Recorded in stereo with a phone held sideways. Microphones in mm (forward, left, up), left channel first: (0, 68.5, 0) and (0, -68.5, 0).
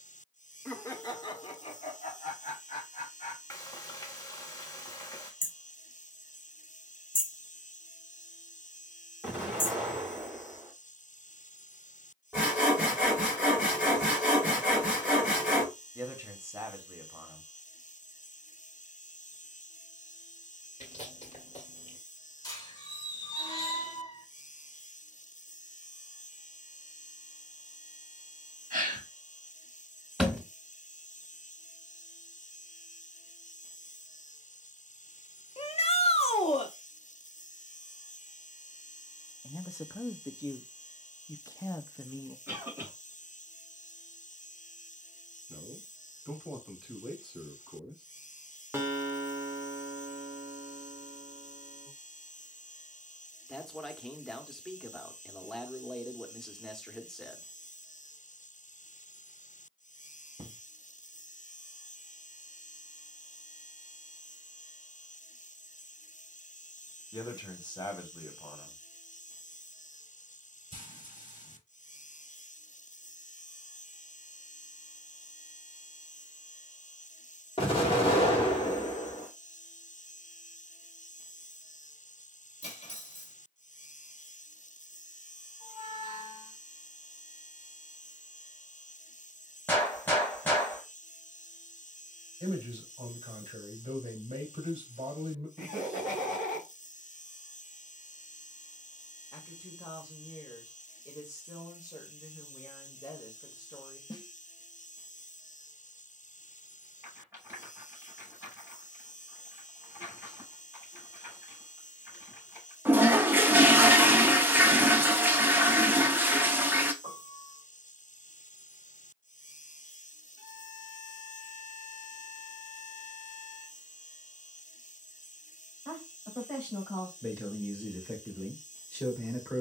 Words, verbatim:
The other turns savagely upon him. No! I never supposed that you, you cared for me. No, don't want them too late, sir, of course. That's what I came down to speak about, and the lad related what Missus Nestor had said. The other turned savagely upon him. Images, on the contrary, though they may produce bodily... After two thousand years, it is still uncertain to whom we are indebted for the story. A professional call. Beethoven uses it effectively. Chopin approached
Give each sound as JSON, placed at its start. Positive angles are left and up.
{"t": 0.7, "sound": "laughter", "side_deg": 10, "distance_m": 1.1}
{"t": 3.5, "sound": "frying", "side_deg": 25, "distance_m": 0.8}
{"t": 5.4, "sound": "hammering", "side_deg": 80, "distance_m": 0.6}
{"t": 9.2, "sound": "an explosion", "side_deg": -15, "distance_m": 3.0}
{"t": 12.3, "sound": "sawing", "side_deg": -10, "distance_m": 3.0}
{"t": 15.9, "sound": "a man speaking", "side_deg": -20, "distance_m": 1.2}
{"t": 20.8, "sound": "chewing", "side_deg": 60, "distance_m": 1.5}
{"t": 22.4, "sound": "a squeak", "side_deg": 30, "distance_m": 1.2}
{"t": 28.7, "sound": "a gasp", "side_deg": -75, "distance_m": 1.5}
{"t": 30.2, "sound": "a thud", "side_deg": -5, "distance_m": 1.6}
{"t": 35.6, "sound": "a shout", "side_deg": 50, "distance_m": 0.8}
{"t": 39.4, "sound": "a man speaking", "side_deg": 25, "distance_m": 0.5}
{"t": 42.5, "sound": "a cough", "side_deg": -20, "distance_m": 2.5}
{"t": 45.5, "sound": "a man speaking", "side_deg": 0, "distance_m": 3.0}
{"t": 48.7, "sound": "a guitar", "side_deg": -15, "distance_m": 1.1}
{"t": 53.5, "sound": "a man speaking", "side_deg": 5, "distance_m": 1.0}
{"t": 60.4, "sound": "an explosion", "side_deg": -60, "distance_m": 0.8}
{"t": 67.1, "sound": "a man speaking", "side_deg": 30, "distance_m": 1.1}
{"t": 70.7, "sound": "frying", "side_deg": -40, "distance_m": 3.0}
{"t": 77.6, "sound": "an explosion", "side_deg": 40, "distance_m": 2.0}
{"t": 82.6, "sound": "cutlery clinking", "side_deg": 50, "distance_m": 2.0}
{"t": 85.6, "sound": "a squeak", "side_deg": -25, "distance_m": 1.4}
{"t": 89.7, "sound": "a gunshot", "side_deg": 15, "distance_m": 1.7}
{"t": 92.4, "sound": "a man speaking", "side_deg": -50, "distance_m": 2.5}
{"t": 95.6, "sound": "laughter", "side_deg": -10, "distance_m": 2.5}
{"t": 99.3, "sound": "a woman speaking", "side_deg": 25, "distance_m": 1.8}
{"t": 104.1, "sound": "a snare drum", "side_deg": 30, "distance_m": 0.6}
{"t": 107.0, "sound": "a rattle", "side_deg": -20, "distance_m": 3.0}
{"t": 112.8, "sound": "a toilet flushing", "side_deg": -15, "distance_m": 0.5}
{"t": 117.0, "sound": "a piano", "side_deg": -50, "distance_m": 2.0}
{"t": 120.4, "sound": "a violin", "side_deg": -20, "distance_m": 2.5}
{"t": 125.8, "sound": "a woman speaking", "side_deg": 5, "distance_m": 2.5}
{"t": 127.2, "sound": "a man speaking", "side_deg": 10, "distance_m": 2.5}